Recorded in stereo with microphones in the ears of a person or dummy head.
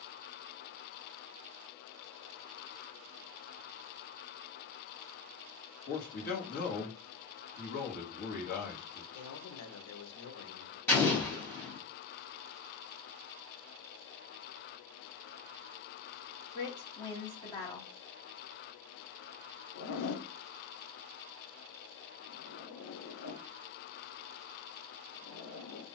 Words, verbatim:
Of course, we don't know he rolled it before he died. In all the meadow, there was nobody. Grit wins the battle.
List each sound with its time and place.
5.9 s a man speaking: 45° left (ahead or behind), 1.2 m
9.1 s a man speaking: 80° left, 0.8 m
10.9 s an explosion: 5° left (ahead or behind), 1.0 m
16.6 s a woman speaking: 15° left (ahead or behind), 1.2 m
19.8 s a zipper: 65° left (ahead or behind), 0.8 m